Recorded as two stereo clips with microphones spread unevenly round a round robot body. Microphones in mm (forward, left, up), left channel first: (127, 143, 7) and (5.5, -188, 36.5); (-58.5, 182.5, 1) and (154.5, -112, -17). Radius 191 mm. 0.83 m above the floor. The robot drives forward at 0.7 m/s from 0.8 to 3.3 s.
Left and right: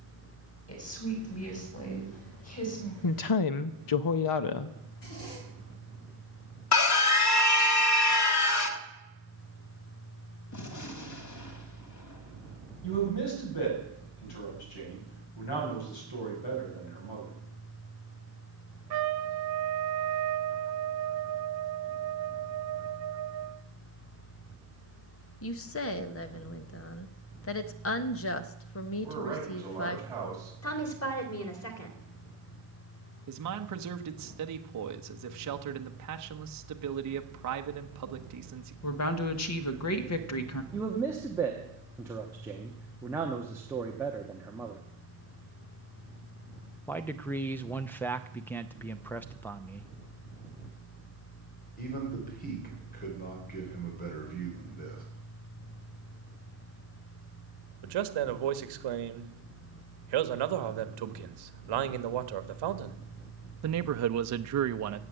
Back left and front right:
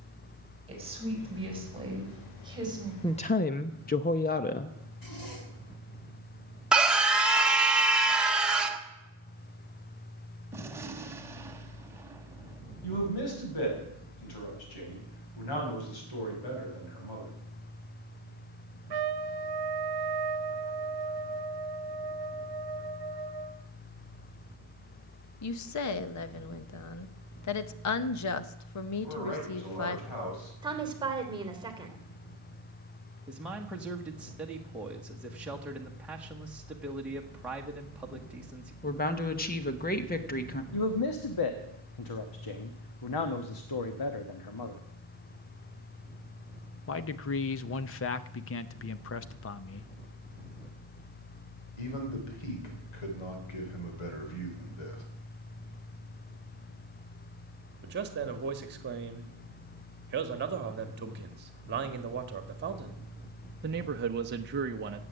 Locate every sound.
0.7 s a woman speaking: 20° left, 6.5 m; by 2.9 s 25° left, 5 m
3.0 s a woman speaking: 45° left, 0.7 m; by 4.8 s 60° left, 0.6 m
4.9 s a zipper: 95° left, 6.5 m
6.7 s a scream: 35° left, 1.9 m
10.5 s a gunshot: 30° left, 1.8 m
12.8 s a man speaking: 105° left, 6 m
18.9 s a trumpet: 80° right, 0.8 m
25.4 s a woman speaking: 100° left, 0.9 m
29.0 s a man speaking: 170° left, 5 m
30.6 s a woman speaking: 25° left, 3 m
33.3 s a man speaking: 135° right, 1.1 m
38.8 s a woman speaking: 65° left, 1.3 m
40.7 s a man speaking: 165° left, 0.9 m
46.9 s a man speaking: 140° left, 0.5 m
51.8 s a man speaking: 140° left, 4 m
57.8 s a man speaking: 115° right, 1.4 m
63.6 s a man speaking: 95° right, 0.7 m